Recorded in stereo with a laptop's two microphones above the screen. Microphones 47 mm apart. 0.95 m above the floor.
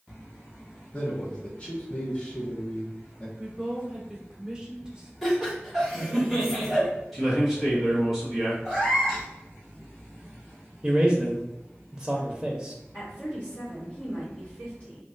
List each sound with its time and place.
0.9 s a man speaking: 25° left (ahead or behind), 0.9 m
3.4 s a woman speaking: 20° right (ahead or behind), 0.9 m
5.2 s laughter: 5° left (ahead or behind), 1.6 m
7.1 s a man speaking: centre (ahead or behind), 1.6 m
8.7 s a cat meowing: 25° left (ahead or behind), 1.8 m
10.8 s a man speaking: 20° right (ahead or behind), 0.7 m
12.9 s a woman speaking: 40° left (ahead or behind), 1.5 m